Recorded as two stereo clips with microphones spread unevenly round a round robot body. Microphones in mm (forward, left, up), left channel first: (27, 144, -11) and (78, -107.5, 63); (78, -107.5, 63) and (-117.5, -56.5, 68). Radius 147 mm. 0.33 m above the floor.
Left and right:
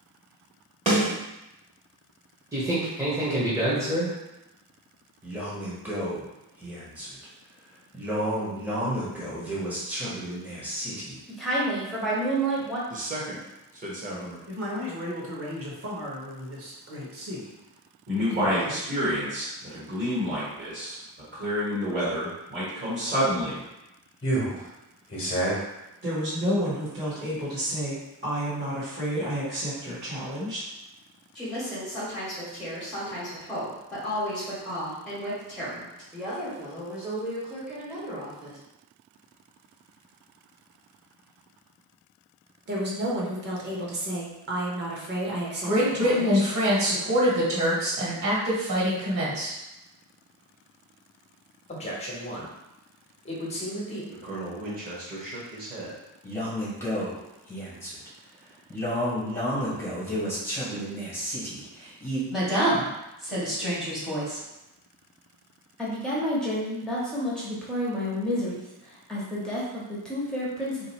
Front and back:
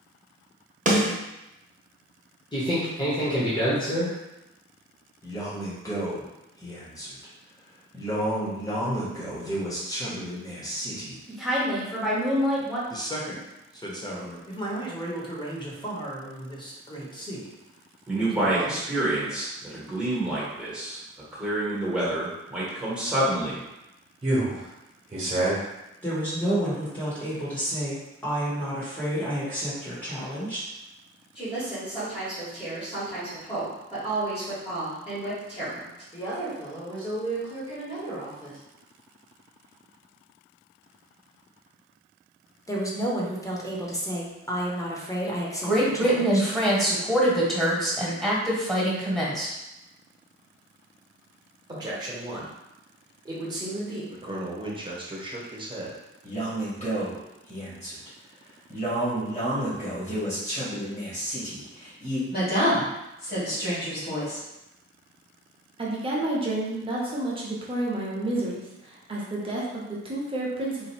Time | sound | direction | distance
0.9 | a snare drum | 155° right | 0.9 m
2.5 | a man speaking | 20° left | 0.9 m
5.2 | a man speaking | 30° left | 0.9 m
11.3 | a woman speaking | 70° left | 0.9 m
12.9 | a man speaking | 30° right | 0.9 m
14.5 | a man speaking | 65° right | 1.1 m
18.1 | a man speaking | 110° right | 1.4 m
24.2 | a man speaking | 110° left | 1.1 m
26.0 | a woman speaking | 80° right | 1.3 m
31.4 | a woman speaking | 35° left | 1.4 m
36.1 | a woman speaking | 30° left | 1.6 m
42.7 | a woman speaking | 60° right | 0.8 m
45.6 | a woman speaking | 105° right | 1.8 m
51.7 | a man speaking | 105° left | 1.1 m
54.1 | a man speaking | 140° right | 1.1 m
56.2 | a man speaking | 35° left | 1.8 m
62.3 | a woman speaking | 20° left | 1.7 m
65.8 | a woman speaking | 145° left | 0.9 m